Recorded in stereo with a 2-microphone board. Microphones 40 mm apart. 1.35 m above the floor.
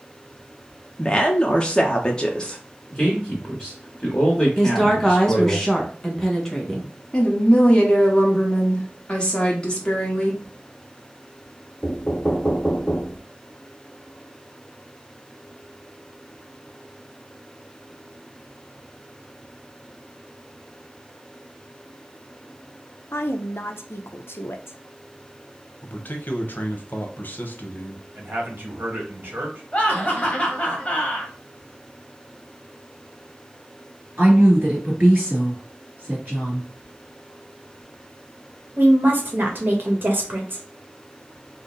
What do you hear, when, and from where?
1.0 s a woman speaking: 20° left (ahead or behind), 0.6 m
2.9 s a man speaking: 30° left (ahead or behind), 1.1 m
4.6 s a woman speaking: 5° left (ahead or behind), 1.3 m
7.1 s a woman speaking: 25° left (ahead or behind), 0.9 m
11.8 s knocking: 15° left (ahead or behind), 0.7 m
23.1 s a woman speaking: 80° left, 0.6 m
25.8 s a man speaking: 50° left (ahead or behind), 0.8 m
28.1 s a man speaking: 50° right (ahead or behind), 1.6 m
29.7 s laughter: 25° left (ahead or behind), 0.9 m
34.2 s a woman speaking: 50° right (ahead or behind), 2.5 m
38.8 s a woman speaking: 50° right (ahead or behind), 1.3 m